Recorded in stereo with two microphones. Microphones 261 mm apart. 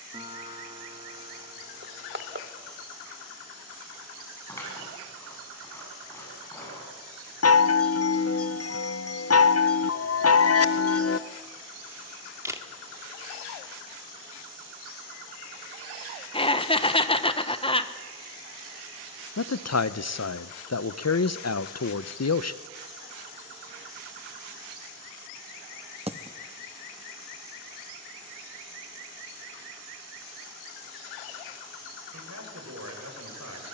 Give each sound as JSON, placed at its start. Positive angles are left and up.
{"t": 0.1, "sound": "a guitar", "side_deg": -20, "distance_m": 2.5}
{"t": 1.8, "sound": "crushing", "side_deg": -45, "distance_m": 1.0}
{"t": 4.5, "sound": "scissors", "side_deg": 10, "distance_m": 8.5}
{"t": 7.4, "sound": "a chime", "side_deg": 65, "distance_m": 0.7}
{"t": 12.4, "sound": "a camera shutter", "side_deg": -10, "distance_m": 1.6}
{"t": 16.3, "sound": "laughter", "side_deg": 20, "distance_m": 1.2}
{"t": 19.4, "sound": "a man speaking", "side_deg": 75, "distance_m": 0.7}
{"t": 26.1, "sound": "a dropped coin", "side_deg": -25, "distance_m": 0.7}
{"t": 32.1, "sound": "a man speaking", "side_deg": -85, "distance_m": 6.0}